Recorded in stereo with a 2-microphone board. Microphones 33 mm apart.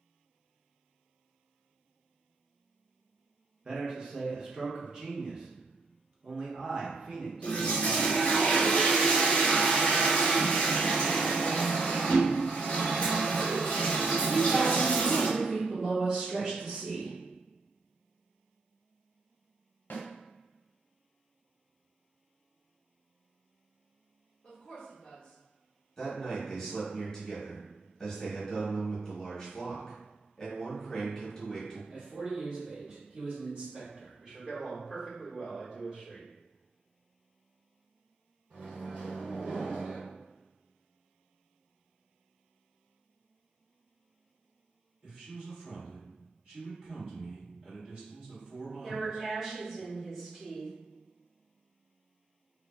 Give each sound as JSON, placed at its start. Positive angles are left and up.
{"t": 3.6, "sound": "a man speaking", "side_deg": -25, "distance_m": 0.7}
{"t": 7.4, "sound": "a toilet flushing", "side_deg": 35, "distance_m": 0.8}
{"t": 14.3, "sound": "a woman speaking", "side_deg": -15, "distance_m": 1.0}
{"t": 19.9, "sound": "a snare drum", "side_deg": 70, "distance_m": 0.7}
{"t": 24.4, "sound": "a woman speaking", "side_deg": 20, "distance_m": 1.0}
{"t": 26.0, "sound": "a man speaking", "side_deg": 20, "distance_m": 1.0}
{"t": 31.9, "sound": "a man speaking", "side_deg": -35, "distance_m": 0.8}
{"t": 34.2, "sound": "a man speaking", "side_deg": -25, "distance_m": 1.2}
{"t": 38.5, "sound": "a microwave", "side_deg": -60, "distance_m": 1.9}
{"t": 45.0, "sound": "a man speaking", "side_deg": -35, "distance_m": 1.7}
{"t": 48.8, "sound": "a woman speaking", "side_deg": -5, "distance_m": 1.3}